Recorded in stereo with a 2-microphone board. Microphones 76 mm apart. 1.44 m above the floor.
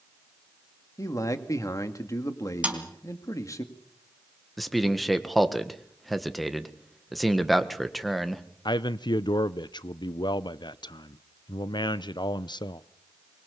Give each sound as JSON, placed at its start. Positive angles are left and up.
{"t": 1.0, "sound": "a man speaking", "side_deg": 45, "distance_m": 2.0}
{"t": 2.6, "sound": "a snare drum", "side_deg": -20, "distance_m": 3.5}
{"t": 4.6, "sound": "a man speaking", "side_deg": 0, "distance_m": 1.6}
{"t": 8.7, "sound": "a man speaking", "side_deg": 75, "distance_m": 0.5}